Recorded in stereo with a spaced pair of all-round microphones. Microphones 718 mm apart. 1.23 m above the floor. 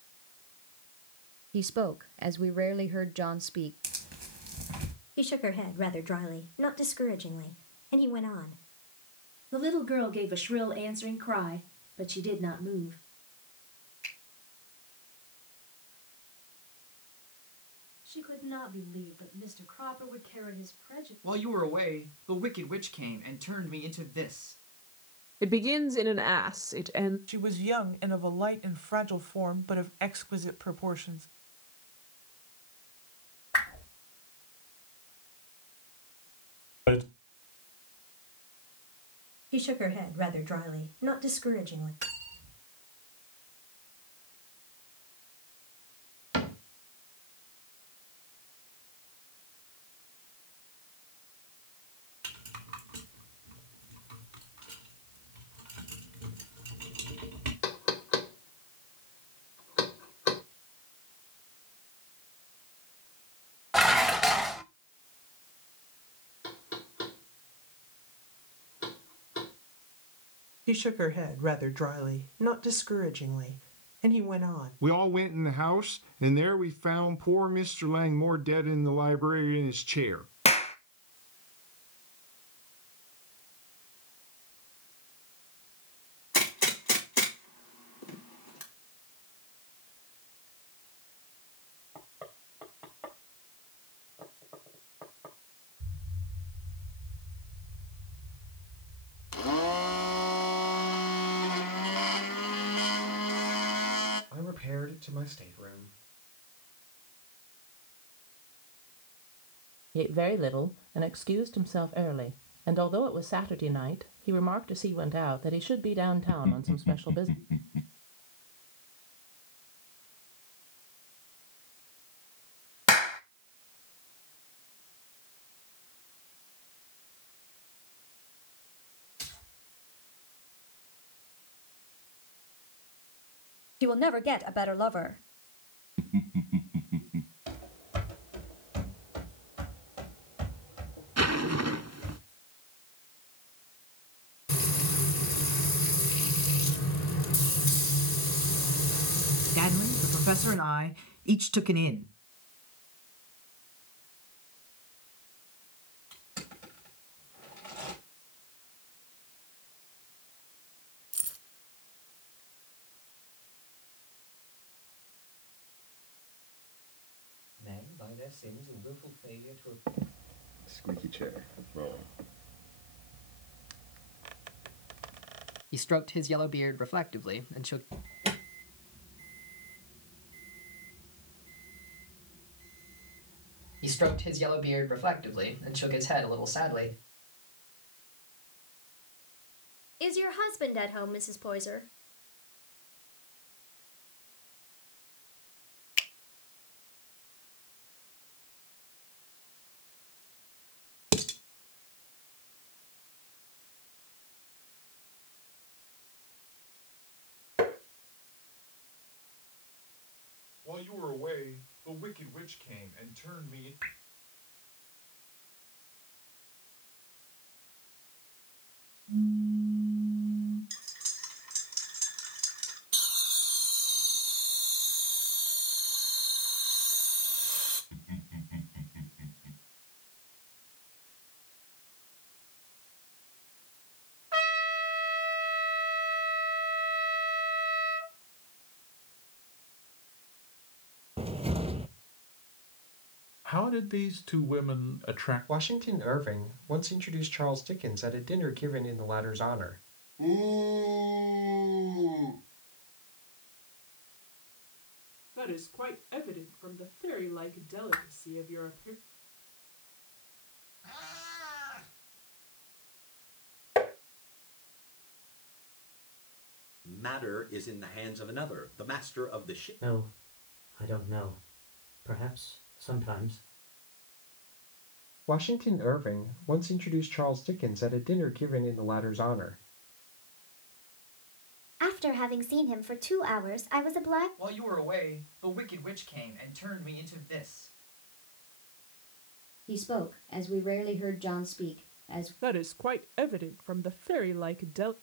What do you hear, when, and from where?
1.5 s a woman speaking: 60° right (ahead or behind), 0.6 m
3.8 s tearing paper: 35° right (ahead or behind), 1.8 m
5.2 s a woman speaking: 65° left (ahead or behind), 1.7 m
9.5 s a woman speaking: 15° right (ahead or behind), 3 m
14.0 s a finger snap: 25° right (ahead or behind), 5.5 m
18.1 s a woman speaking: 25° right (ahead or behind), 3.5 m
21.2 s a man speaking: 25° right (ahead or behind), 2 m
25.4 s a woman speaking: 5° right (ahead or behind), 0.6 m
27.3 s a woman speaking: 45° right (ahead or behind), 0.7 m
33.5 s a whoosh: 35° left (ahead or behind), 3.5 m
36.9 s hammering: 45° left (ahead or behind), 1.2 m
39.5 s a woman speaking: 45° right (ahead or behind), 3 m
42.0 s cutlery clinking: 35° right (ahead or behind), 6 m
46.3 s a cupboard door: 35° right (ahead or behind), 1.9 m
52.2 s a rattle: 75° right (ahead or behind), 2.5 m
57.6 s knocking: 70° left (ahead or behind), 0.9 m
63.7 s dishes clattering: centre (ahead or behind), 0.8 m
66.4 s knocking: 15° left (ahead or behind), 3 m
70.7 s a woman speaking: 60° right (ahead or behind), 1.5 m
74.8 s a man speaking: 30° right (ahead or behind), 0.6 m
80.5 s a clap: 10° left (ahead or behind), 0.9 m
86.3 s a gunshot: 30° left (ahead or behind), 3 m
92.0 s knocking: 5° right (ahead or behind), 4 m
95.8 s an explosion: 85° right, 1.9 m
99.3 s a blender: 30° left (ahead or behind), 0.8 m
104.3 s a man speaking: 75° right (ahead or behind), 4 m
110.0 s a woman speaking: 60° right (ahead or behind), 0.6 m
116.3 s laughter: 70° left (ahead or behind), 0.6 m
122.9 s a clap: 40° left (ahead or behind), 0.7 m
129.2 s a splash: 40° right (ahead or behind), 3.5 m
133.8 s a woman speaking: 45° left (ahead or behind), 0.8 m
136.0 s laughter: 30° right (ahead or behind), 0.5 m
137.5 s running footsteps: 50° right (ahead or behind), 2.0 m; by 142.2 s 45° right (ahead or behind), 4 m
141.2 s a zipper: 25° right (ahead or behind), 0.7 m
144.5 s frying: 60° left (ahead or behind), 2 m
149.6 s a man speaking: 25° right (ahead or behind), 0.9 m
156.1 s crushing: 45° right (ahead or behind), 6 m
161.1 s keys jangling: 20° right (ahead or behind), 0.7 m
167.6 s a man speaking: 40° right (ahead or behind), 6 m
169.9 s a squeak: 55° right (ahead or behind), 0.6 m
175.7 s a man speaking: 35° left (ahead or behind), 0.5 m
177.9 s an alarm: 10° right (ahead or behind), 1.9 m
183.8 s a man speaking: 35° right (ahead or behind), 6 m
190.0 s a woman speaking: 65° left (ahead or behind), 1.0 m
196.0 s a finger snap: 60° left (ahead or behind), 0.6 m
201.1 s dishes clattering: 75° right (ahead or behind), 1.0 m
207.6 s tapping: 65° right (ahead or behind), 1.5 m
210.7 s a man speaking: 60° right (ahead or behind), 5 m
213.8 s dripping: 65° right (ahead or behind), 3 m
219.1 s a pop: 35° right (ahead or behind), 3.5 m
220.7 s cutlery clinking: 80° right, 2.5 m
222.9 s laughter: 65° right (ahead or behind), 1.6 m
227.9 s laughter: 80° right, 4.5 m
234.3 s a trumpet: 60° right (ahead or behind), 4.5 m
241.2 s a cupboard door: 10° right (ahead or behind), 0.6 m
243.4 s a man speaking: 60° left (ahead or behind), 1.1 m
245.5 s a man speaking: 80° right, 1.7 m
250.2 s a shout: 30° right (ahead or behind), 5 m
255.4 s a woman speaking: 25° left (ahead or behind), 4 m
257.9 s a whoosh: 25° left (ahead or behind), 0.7 m
260.8 s a cat meowing: 40° right (ahead or behind), 6.5 m
263.8 s tapping: 60° left (ahead or behind), 1.6 m
266.9 s a man speaking: 20° left (ahead or behind), 2.5 m
269.8 s a man speaking: 80° right, 2 m
275.3 s a man speaking: 65° left (ahead or behind), 1.0 m
281.8 s a woman speaking: 80° right, 1.6 m
284.4 s a man speaking: 40° right (ahead or behind), 6 m
289.7 s a woman speaking: 5° left (ahead or behind), 2.5 m
292.4 s a woman speaking: 65° right (ahead or behind), 0.5 m